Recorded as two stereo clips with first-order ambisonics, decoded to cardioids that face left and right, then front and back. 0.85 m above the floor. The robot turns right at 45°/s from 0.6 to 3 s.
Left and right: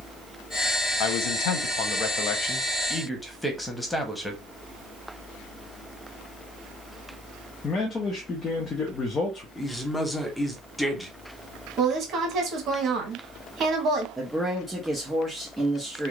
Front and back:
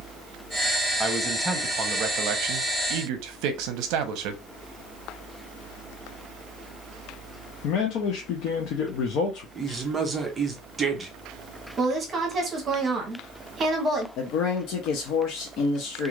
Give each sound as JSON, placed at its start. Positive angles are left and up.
{"t": 1.0, "sound": "a man speaking", "azimuth_deg": 85, "distance_m": 0.6}
{"t": 7.6, "sound": "a man speaking", "azimuth_deg": 25, "distance_m": 0.6}
{"t": 9.6, "sound": "a man speaking", "azimuth_deg": 170, "distance_m": 0.6}
{"t": 11.8, "sound": "a woman speaking", "azimuth_deg": -120, "distance_m": 0.9}
{"t": 14.2, "sound": "a man speaking", "azimuth_deg": 0, "distance_m": 0.5}